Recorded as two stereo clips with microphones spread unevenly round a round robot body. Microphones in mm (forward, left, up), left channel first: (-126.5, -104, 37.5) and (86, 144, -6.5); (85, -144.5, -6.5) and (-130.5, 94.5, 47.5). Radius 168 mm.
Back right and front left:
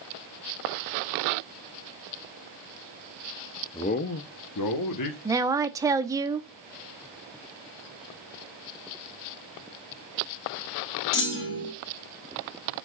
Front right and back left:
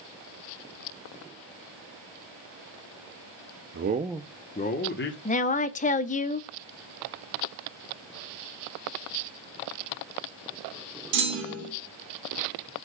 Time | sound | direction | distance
3.7 | a man speaking | 145° left | 0.6 m
5.2 | a woman speaking | 15° right | 0.7 m
11.1 | a clunk | straight behind | 3.5 m